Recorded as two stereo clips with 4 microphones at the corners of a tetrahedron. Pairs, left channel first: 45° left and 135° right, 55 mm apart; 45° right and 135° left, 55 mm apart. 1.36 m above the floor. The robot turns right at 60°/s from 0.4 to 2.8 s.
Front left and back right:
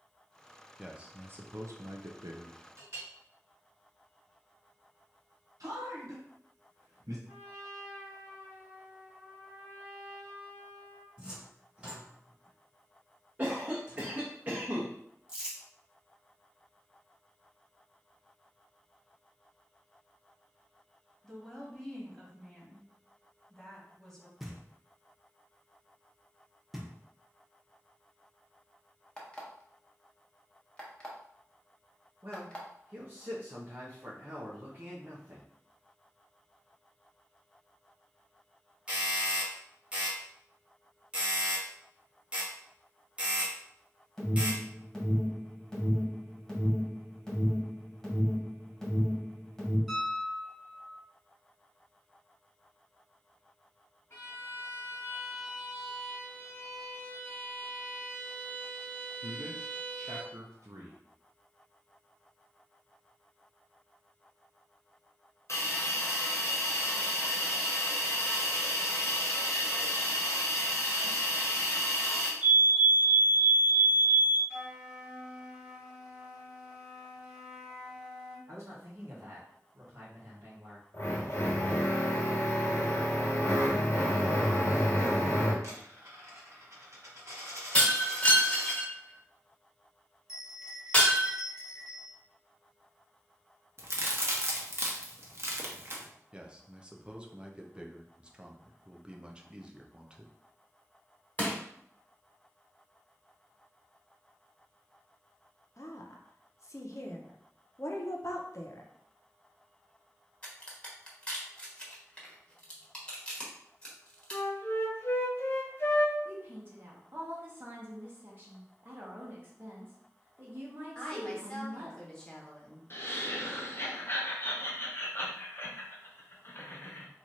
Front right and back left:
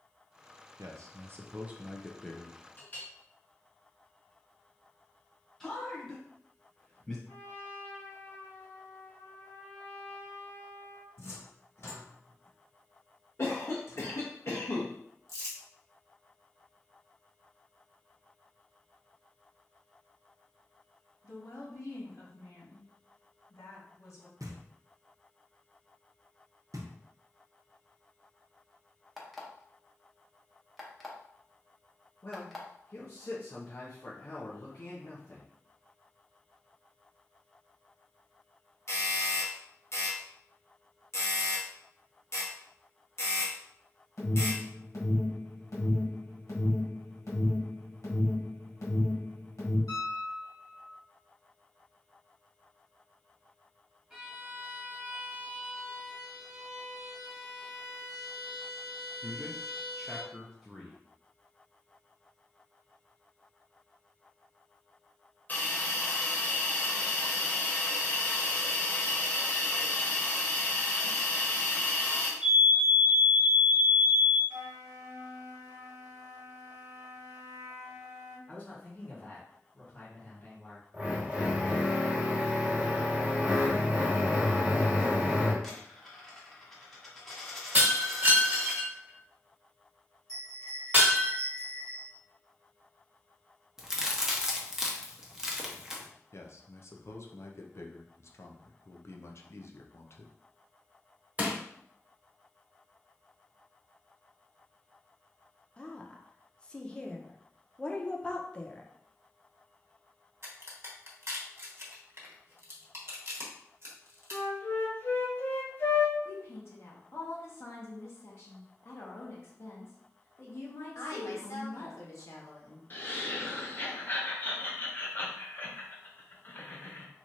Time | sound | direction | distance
0.8 | a man speaking | 145° left | 0.5 m
2.8 | a clink | 100° right | 1.8 m
5.6 | a man speaking | 130° right | 1.2 m
7.3 | a trumpet | 85° right | 1.9 m
11.2 | a cupboard door | 65° right | 1.8 m
13.4 | a cough | 75° right | 1.1 m
15.3 | crumpling | 60° right | 1.7 m
21.2 | a woman speaking | 35° right | 1.8 m
24.4 | knocking | 140° left | 0.7 m
29.2 | an alarm clock | 40° left | 0.8 m
32.2 | a man speaking | 85° right | 0.7 m
38.9 | a doorbell | 65° right | 1.3 m
44.2 | an alarm | 40° right | 1.9 m
49.9 | a piano | 40° right | 1.6 m
54.1 | a violin | 55° left | 1.3 m
59.2 | a man speaking | 140° right | 0.6 m
65.5 | a hiss | 10° left | 0.9 m
72.4 | a fire alarm | 170° right | 0.7 m
74.5 | a flute | 150° left | 0.9 m
78.5 | a man speaking | 100° right | 1.7 m
80.9 | a drill | 70° left | 1.2 m
85.6 | a dropped coin | 130° right | 1.3 m
87.8 | breaking glass | 95° left | 1.3 m
90.3 | a bell | 45° right | 1.5 m
93.8 | a crack | 145° right | 0.8 m
96.3 | a man speaking | 65° right | 0.6 m
101.4 | crushing | 90° left | 1.3 m
105.8 | a woman speaking | 25° left | 0.6 m
110.4 | a crack | 110° left | 1.0 m
114.3 | a flute | straight ahead | 0.6 m
116.2 | a woman speaking | 85° right | 1.1 m
121.0 | a woman speaking | 30° right | 1.1 m
122.9 | laughter | 5° left | 0.9 m